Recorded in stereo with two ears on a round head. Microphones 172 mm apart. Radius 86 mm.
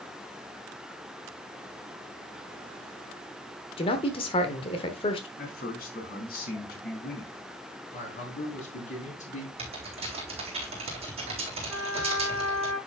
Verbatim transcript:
Do not be disheartened if at first... At first the Huns seemed to be winning. Our hunger was beginning to be...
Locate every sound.
3.8 s a man speaking: 30° left (ahead or behind), 1.1 m
5.4 s a man speaking: 50° left (ahead or behind), 4.5 m
7.9 s a man speaking: 40° left (ahead or behind), 5.5 m
9.6 s typing on a keyboard: 30° right (ahead or behind), 3.5 m
11.7 s a trumpet: 25° right (ahead or behind), 4 m